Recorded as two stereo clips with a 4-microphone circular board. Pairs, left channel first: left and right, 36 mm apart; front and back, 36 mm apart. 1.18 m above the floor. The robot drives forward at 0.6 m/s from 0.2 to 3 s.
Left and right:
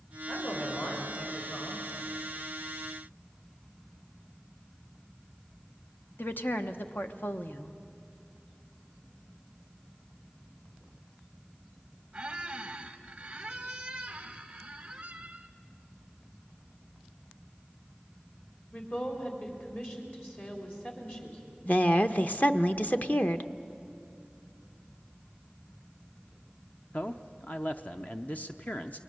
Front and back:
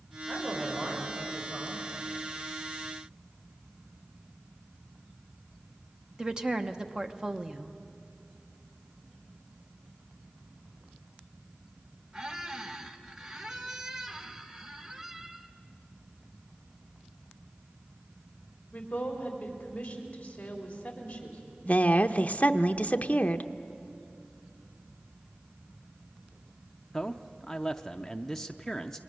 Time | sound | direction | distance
0.3 | a man speaking | 120° left | 6.5 m
6.2 | a woman speaking | 110° left | 1.0 m
12.1 | a squeak | 130° right | 1.1 m
18.7 | a woman speaking | 55° left | 4 m
21.6 | a woman speaking | 50° left | 0.8 m
26.9 | a man speaking | 75° left | 0.6 m